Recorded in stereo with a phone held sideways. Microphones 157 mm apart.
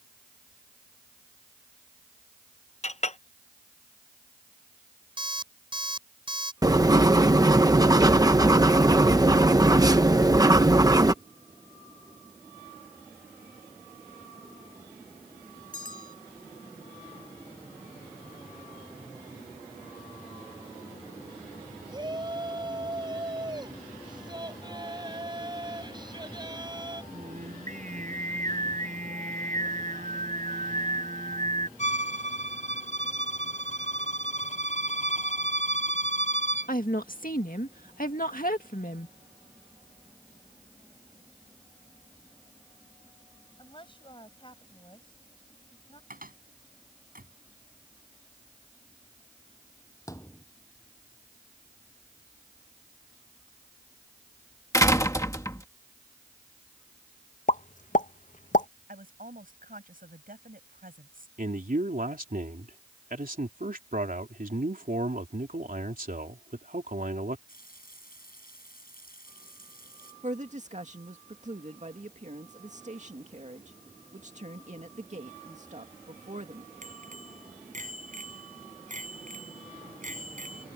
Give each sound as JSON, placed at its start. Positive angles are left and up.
{"t": 2.8, "sound": "a clink", "side_deg": 45}
{"t": 5.2, "sound": "an alarm clock", "side_deg": -30}
{"t": 6.6, "sound": "writing", "side_deg": -25}
{"t": 15.7, "sound": "a bell", "side_deg": -60}
{"t": 21.9, "sound": "a shout", "side_deg": -30}
{"t": 27.1, "sound": "singing", "side_deg": -55}
{"t": 31.8, "sound": "a violin", "side_deg": 50}
{"t": 36.7, "sound": "a woman speaking", "side_deg": 60}
{"t": 43.6, "sound": "a woman speaking", "side_deg": 30}
{"t": 46.1, "sound": "a cupboard door", "side_deg": -65}
{"t": 50.1, "sound": "a thud", "side_deg": 20}
{"t": 54.7, "sound": "a door slam", "side_deg": 20}
{"t": 57.5, "sound": "a pop", "side_deg": 55}
{"t": 58.9, "sound": "a woman speaking", "side_deg": -65}
{"t": 61.4, "sound": "a man speaking", "side_deg": -60}
{"t": 67.5, "sound": "a running tap", "side_deg": 65}
{"t": 70.2, "sound": "a woman speaking", "side_deg": -50}
{"t": 76.8, "sound": "a bicycle bell", "side_deg": -55}